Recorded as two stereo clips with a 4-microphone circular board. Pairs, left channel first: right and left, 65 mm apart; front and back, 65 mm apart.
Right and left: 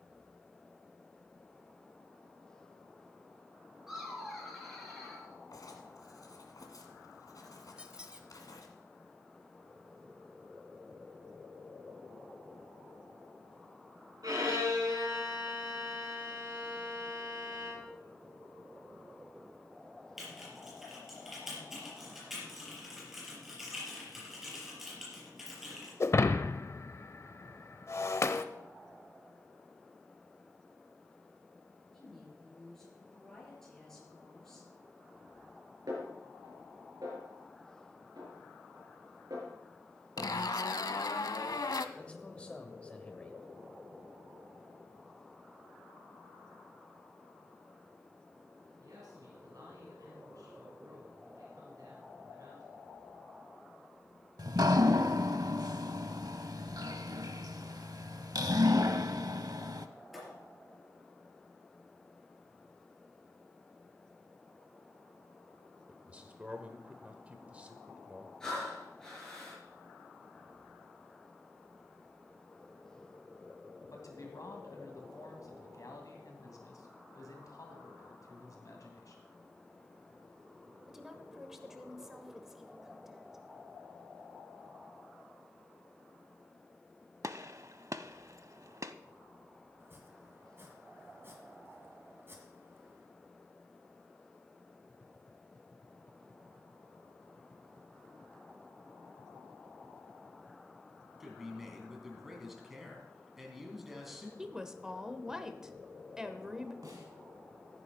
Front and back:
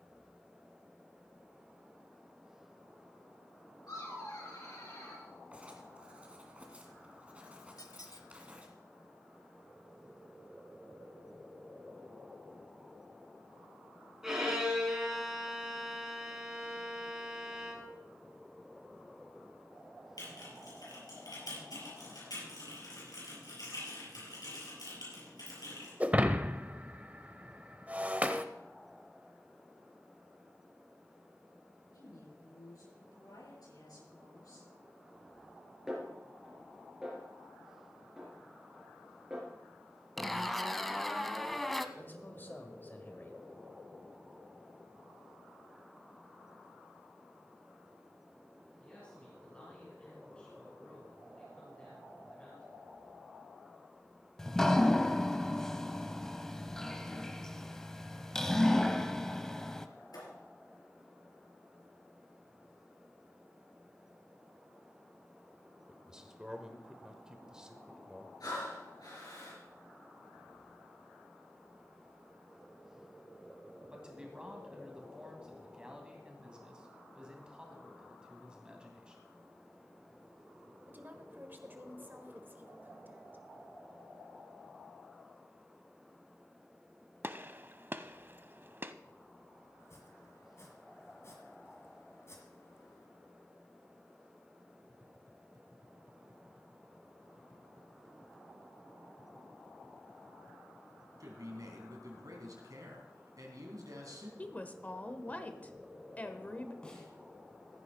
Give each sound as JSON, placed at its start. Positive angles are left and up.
{"t": 3.9, "sound": "laughter", "azimuth_deg": 5, "distance_m": 6.0}
{"t": 5.5, "sound": "writing", "azimuth_deg": -110, "distance_m": 1.7}
{"t": 7.8, "sound": "a squeak", "azimuth_deg": 15, "distance_m": 0.6}
{"t": 14.2, "sound": "a violin", "azimuth_deg": 100, "distance_m": 4.0}
{"t": 20.2, "sound": "typing on a keyboard", "azimuth_deg": 5, "distance_m": 6.0}
{"t": 26.0, "sound": "breaking glass", "azimuth_deg": -120, "distance_m": 0.6}
{"t": 31.9, "sound": "a woman speaking", "azimuth_deg": -10, "distance_m": 6.0}
{"t": 35.9, "sound": "a snare drum", "azimuth_deg": 100, "distance_m": 4.0}
{"t": 40.2, "sound": "a zipper", "azimuth_deg": -85, "distance_m": 0.6}
{"t": 42.0, "sound": "a man speaking", "azimuth_deg": -35, "distance_m": 1.6}
{"t": 48.8, "sound": "a man speaking", "azimuth_deg": 70, "distance_m": 3.5}
{"t": 54.4, "sound": "dripping", "azimuth_deg": 80, "distance_m": 0.6}
{"t": 60.1, "sound": "a thud", "azimuth_deg": 0, "distance_m": 3.5}
{"t": 65.9, "sound": "a man speaking", "azimuth_deg": 120, "distance_m": 1.2}
{"t": 68.4, "sound": "breathing", "azimuth_deg": -10, "distance_m": 6.5}
{"t": 73.9, "sound": "a man speaking", "azimuth_deg": -105, "distance_m": 2.5}
{"t": 80.9, "sound": "a woman speaking", "azimuth_deg": 170, "distance_m": 1.3}
{"t": 87.2, "sound": "a gunshot", "azimuth_deg": 125, "distance_m": 0.5}
{"t": 89.8, "sound": "chopping", "azimuth_deg": 40, "distance_m": 1.9}
{"t": 94.9, "sound": "tapping", "azimuth_deg": -155, "distance_m": 2.5}
{"t": 101.2, "sound": "a man speaking", "azimuth_deg": 175, "distance_m": 3.0}
{"t": 104.4, "sound": "a woman speaking", "azimuth_deg": 15, "distance_m": 0.9}
{"t": 106.8, "sound": "a snare drum", "azimuth_deg": 75, "distance_m": 3.0}